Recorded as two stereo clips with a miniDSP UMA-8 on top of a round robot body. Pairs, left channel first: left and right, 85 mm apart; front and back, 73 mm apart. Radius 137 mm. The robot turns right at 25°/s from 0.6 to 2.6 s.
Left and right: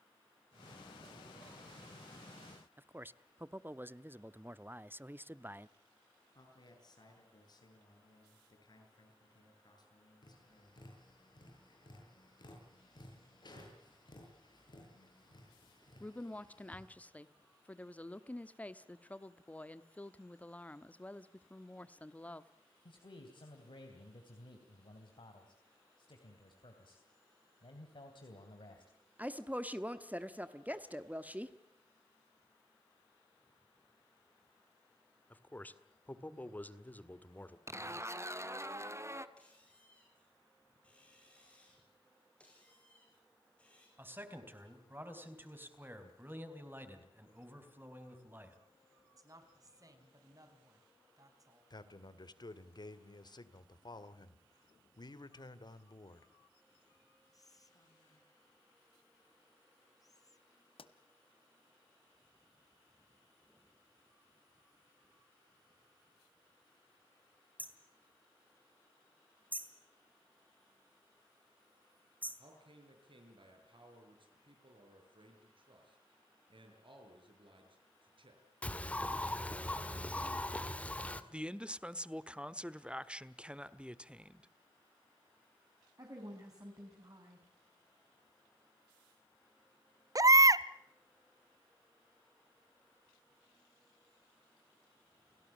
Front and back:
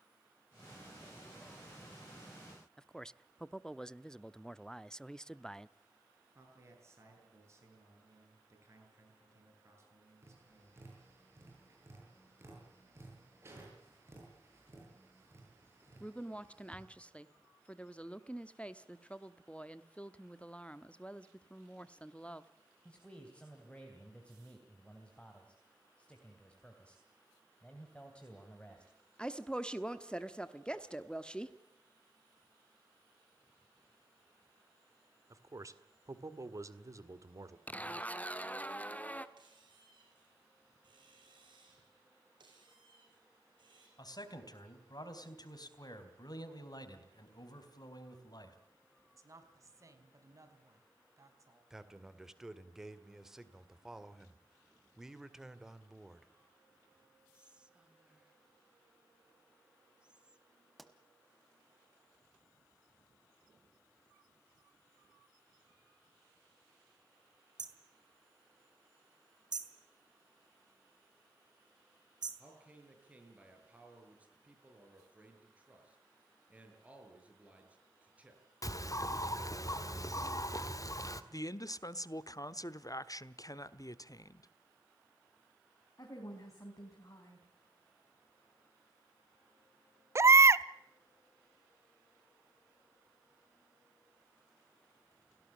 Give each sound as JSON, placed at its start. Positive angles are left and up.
{"t": 2.8, "sound": "a man speaking", "azimuth_deg": -70, "distance_m": 0.8}
{"t": 6.3, "sound": "a man speaking", "azimuth_deg": 125, "distance_m": 8.0}
{"t": 10.2, "sound": "tapping", "azimuth_deg": 125, "distance_m": 9.5}
{"t": 16.0, "sound": "a woman speaking", "azimuth_deg": 45, "distance_m": 1.2}
{"t": 22.9, "sound": "a man speaking", "azimuth_deg": 75, "distance_m": 3.5}
{"t": 29.2, "sound": "a woman speaking", "azimuth_deg": -55, "distance_m": 1.4}
{"t": 35.3, "sound": "a man speaking", "azimuth_deg": 155, "distance_m": 2.0}
{"t": 37.7, "sound": "a zipper", "azimuth_deg": -60, "distance_m": 1.8}
{"t": 39.4, "sound": "a squeak", "azimuth_deg": 165, "distance_m": 5.5}
{"t": 44.0, "sound": "a man speaking", "azimuth_deg": -25, "distance_m": 4.0}
{"t": 49.2, "sound": "a woman speaking", "azimuth_deg": -135, "distance_m": 4.5}
{"t": 51.7, "sound": "a man speaking", "azimuth_deg": 95, "distance_m": 2.0}
{"t": 57.3, "sound": "whispering", "azimuth_deg": 105, "distance_m": 1.9}
{"t": 60.8, "sound": "a pop", "azimuth_deg": 90, "distance_m": 1.3}
{"t": 67.6, "sound": "hammering", "azimuth_deg": -160, "distance_m": 3.0}
{"t": 72.4, "sound": "a man speaking", "azimuth_deg": -110, "distance_m": 7.0}
{"t": 78.6, "sound": "a bird", "azimuth_deg": 20, "distance_m": 2.0}
{"t": 81.3, "sound": "a man speaking", "azimuth_deg": -15, "distance_m": 1.2}
{"t": 86.0, "sound": "a woman speaking", "azimuth_deg": -45, "distance_m": 4.0}
{"t": 90.2, "sound": "a baby crying", "azimuth_deg": -135, "distance_m": 0.9}